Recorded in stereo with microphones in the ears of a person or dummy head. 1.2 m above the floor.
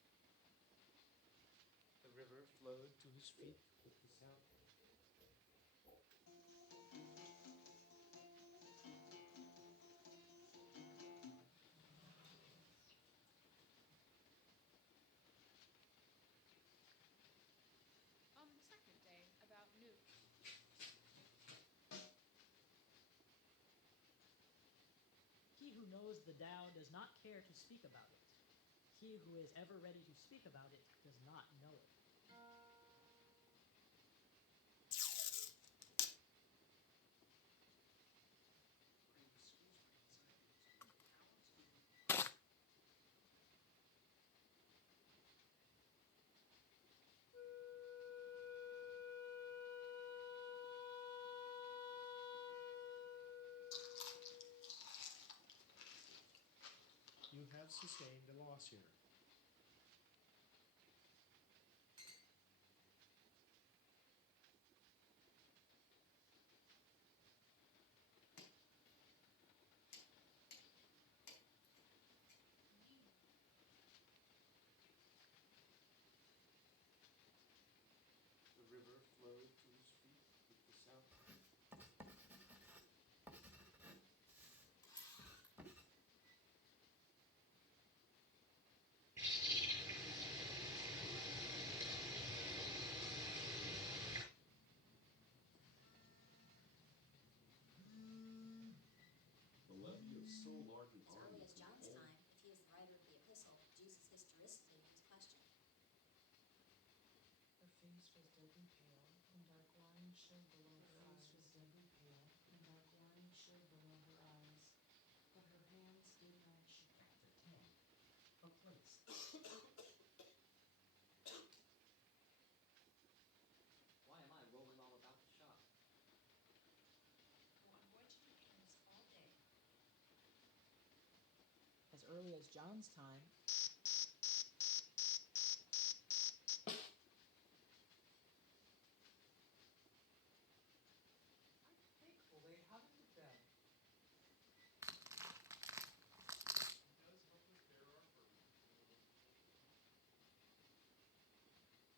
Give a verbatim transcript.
The river flowed to his feet with the sound. On the second day, about noon, he who knows the Tao does not care to speak about it. He who is ever ready to speak about it does not know it. You have sustained a loss here. The river flowed to his feet with the sound. So large as early as John's time, if he is the writer of the epistle, Jesus' historicity is questioned. Her face was deadly pale, and dark lines showed below her, her eyes. Her face was deadly pale, and dark lines showed below her eyes. But her hands did not shake. The tank. A place. Why am I rolling all about the shop? Oh, I'm going to do errands all day. As early as John's time, how thankful they haven't been. He does help us bear our burden.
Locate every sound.
2.0 s a man speaking: 10° right (ahead or behind), 2 m; by 4.4 s 50° left (ahead or behind), 1.7 m
3.4 s scissors: 30° left (ahead or behind), 5.5 m
6.3 s a guitar: 75° left (ahead or behind), 5 m
11.5 s a sliding door: 60° left (ahead or behind), 5 m
18.4 s a woman speaking: centre (ahead or behind), 1.7 m
20.1 s running footsteps: 65° left (ahead or behind), 8 m; by 21.6 s 60° left (ahead or behind), 8.5 m
21.9 s a snare drum: 70° left (ahead or behind), 5 m
25.6 s a man speaking: 75° left (ahead or behind), 1.0 m
32.3 s a guitar: 20° right (ahead or behind), 3 m
34.9 s tape being pulled: 70° left (ahead or behind), 1.4 m
39.1 s a man speaking: 75° left (ahead or behind), 8.5 m
40.8 s crushing: 10° left (ahead or behind), 0.6 m
47.3 s a flute: 55° left (ahead or behind), 3.5 m
53.7 s chewing: 65° left (ahead or behind), 2.5 m
57.3 s a man speaking: 45° left (ahead or behind), 1.3 m
62.0 s a clink: 20° right (ahead or behind), 2.5 m
68.4 s chopping: 60° left (ahead or behind), 4 m
72.7 s a woman speaking: 85° left, 8.5 m
78.6 s a man speaking: 10° left (ahead or behind), 3.5 m
81.1 s writing: 5° right (ahead or behind), 1.5 m
84.8 s a camera shutter: 20° left (ahead or behind), 3 m
89.2 s a bird: 15° right (ahead or behind), 5 m
94.3 s a phone buzzing: 70° left (ahead or behind), 7 m
99.7 s a man speaking: 90° left, 8 m
101.0 s a woman speaking: 80° left, 4 m
107.6 s a woman speaking: 5° right (ahead or behind), 3.5 m
110.8 s a woman speaking: 25° left (ahead or behind), 3.5 m
117.0 s a man speaking: 75° left (ahead or behind), 6.5 m
119.1 s a cough: 70° left (ahead or behind), 3 m
121.5 s a finger snap: centre (ahead or behind), 3.5 m
124.1 s a man speaking: 15° left (ahead or behind), 3.5 m
127.6 s a woman speaking: 50° left (ahead or behind), 3.5 m
131.9 s a woman speaking: 20° right (ahead or behind), 0.8 m
133.5 s an alarm: 15° left (ahead or behind), 0.8 m
136.7 s a snare drum: 30° left (ahead or behind), 1.0 m
141.6 s a woman speaking: 5° right (ahead or behind), 3.5 m
144.8 s tearing paper: 15° right (ahead or behind), 0.7 m
146.8 s a man speaking: 65° left (ahead or behind), 6 m